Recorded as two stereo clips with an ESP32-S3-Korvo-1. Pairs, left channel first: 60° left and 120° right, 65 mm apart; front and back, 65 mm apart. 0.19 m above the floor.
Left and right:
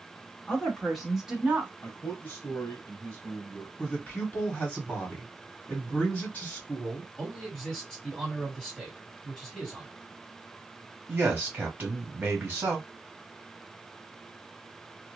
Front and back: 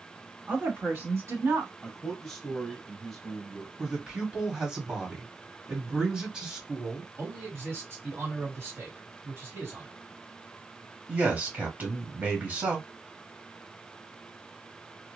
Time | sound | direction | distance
0.5 | a woman speaking | 130° left | 1.5 m
1.8 | a man speaking | 75° left | 1.5 m
3.8 | a man speaking | 110° left | 1.7 m
7.2 | a man speaking | 145° left | 2 m
11.1 | a man speaking | 150° right | 1.3 m